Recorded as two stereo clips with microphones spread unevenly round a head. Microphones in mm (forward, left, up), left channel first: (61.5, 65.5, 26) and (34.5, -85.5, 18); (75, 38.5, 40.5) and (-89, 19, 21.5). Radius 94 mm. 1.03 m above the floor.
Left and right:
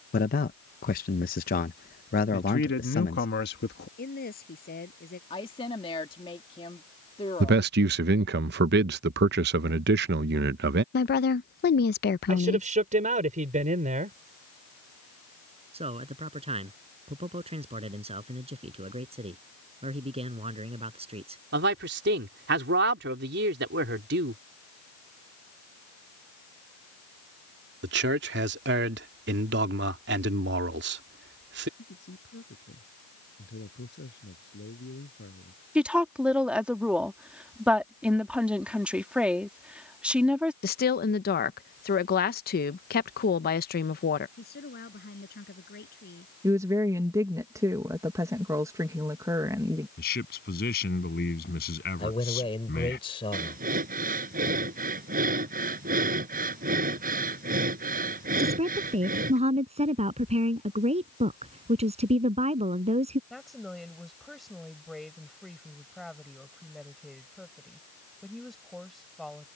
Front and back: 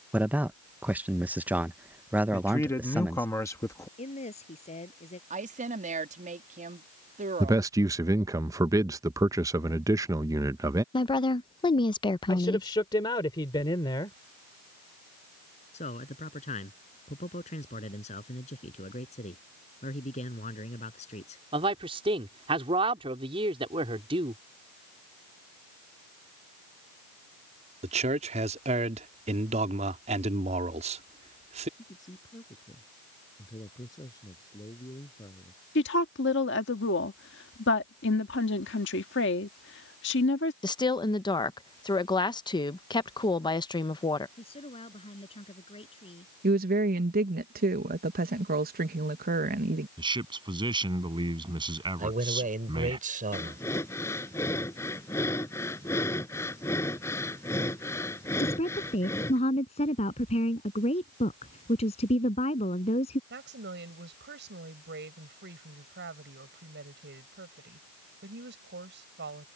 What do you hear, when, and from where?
0.1 s a man speaking: 110° left
2.3 s a man speaking: 80° left
4.0 s a woman speaking: 55° left
5.3 s a woman speaking: 145° left
7.4 s a man speaking: 105° right
10.9 s a woman speaking: 70° left
12.3 s a man speaking: 60° right
15.7 s a man speaking: 50° right
21.5 s a man speaking: 110° right
27.8 s a man speaking: 120° right
31.8 s a man speaking: 75° left
35.8 s a woman speaking: 20° right
40.6 s a woman speaking: 75° left
44.4 s a woman speaking: 65° left
46.4 s a woman speaking: 170° right
50.0 s a man speaking: 125° left
52.0 s a man speaking: 145° left
53.3 s breathing: 70° right
58.4 s a woman speaking: 50° right
63.3 s a woman speaking: 170° left